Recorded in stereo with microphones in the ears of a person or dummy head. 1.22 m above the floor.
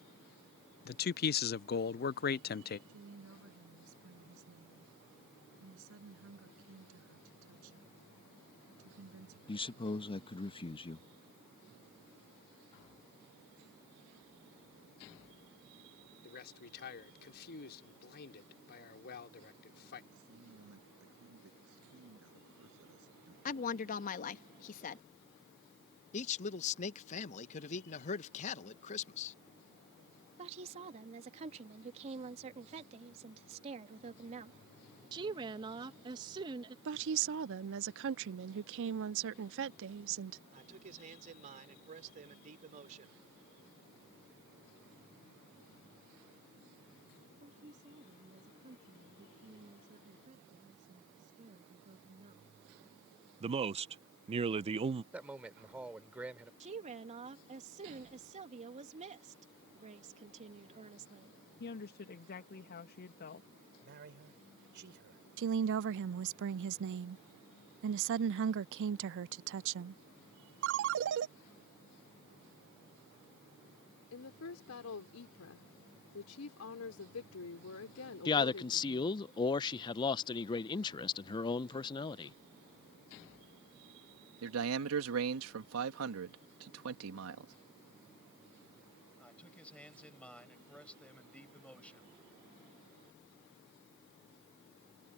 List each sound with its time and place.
0.8 s a man speaking: 45° left (ahead or behind)
2.9 s a woman speaking: 70° right (ahead or behind)
9.5 s a man speaking: 30° left (ahead or behind)
16.2 s a man speaking: 55° left (ahead or behind)
20.1 s a man speaking: 85° right
23.4 s a woman speaking: 45° left (ahead or behind)
26.1 s a man speaking: 40° left (ahead or behind)
30.4 s a woman speaking: 35° right (ahead or behind)
35.1 s a woman speaking: 25° right (ahead or behind)
36.9 s a woman speaking: 70° right (ahead or behind)
40.5 s a man speaking: 45° right (ahead or behind)
47.4 s a woman speaking: 35° right (ahead or behind)
53.4 s a man speaking: 25° right (ahead or behind)
55.1 s a man speaking: 5° right (ahead or behind)
56.6 s a woman speaking: 30° right (ahead or behind)
61.6 s a woman speaking: 50° left (ahead or behind)
63.8 s a man speaking: 50° right (ahead or behind)
65.4 s a woman speaking: 60° right (ahead or behind)
70.6 s a ringtone: 60° right (ahead or behind)
74.1 s a woman speaking: 90° left
78.2 s a man speaking: 25° left (ahead or behind)
84.4 s a man speaking: 85° right
89.2 s a man speaking: 5° left (ahead or behind)